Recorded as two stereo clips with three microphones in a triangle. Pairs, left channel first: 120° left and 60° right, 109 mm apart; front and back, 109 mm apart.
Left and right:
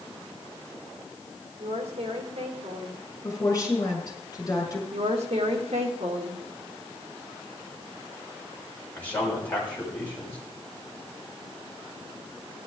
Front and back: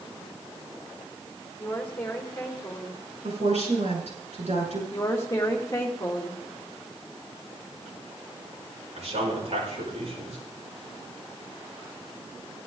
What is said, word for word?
Yours very faithfully. Before she went to Doctor Yours very faithfully. I shall not tax your patience.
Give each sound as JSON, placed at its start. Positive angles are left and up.
{"t": 1.6, "sound": "a woman speaking", "azimuth_deg": -70, "distance_m": 3.5}
{"t": 3.2, "sound": "a woman speaking", "azimuth_deg": 175, "distance_m": 7.0}
{"t": 4.9, "sound": "a woman speaking", "azimuth_deg": -65, "distance_m": 2.5}
{"t": 8.9, "sound": "a man speaking", "azimuth_deg": -165, "distance_m": 6.0}